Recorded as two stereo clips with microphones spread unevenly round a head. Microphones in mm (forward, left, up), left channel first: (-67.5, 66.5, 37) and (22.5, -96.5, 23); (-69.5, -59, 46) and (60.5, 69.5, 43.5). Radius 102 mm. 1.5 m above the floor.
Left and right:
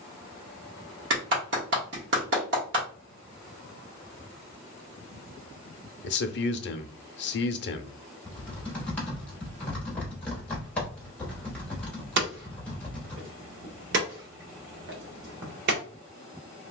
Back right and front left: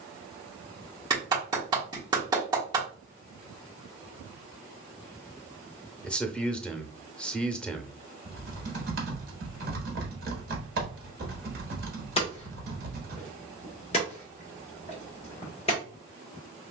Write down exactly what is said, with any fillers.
It suffused him, seized him.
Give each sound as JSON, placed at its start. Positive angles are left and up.
{"t": 1.1, "sound": "a clap", "azimuth_deg": -25, "distance_m": 1.4}
{"t": 6.0, "sound": "a man speaking", "azimuth_deg": 140, "distance_m": 0.6}
{"t": 8.2, "sound": "typing on a keyboard", "azimuth_deg": 45, "distance_m": 1.0}
{"t": 12.2, "sound": "hammering", "azimuth_deg": -80, "distance_m": 1.0}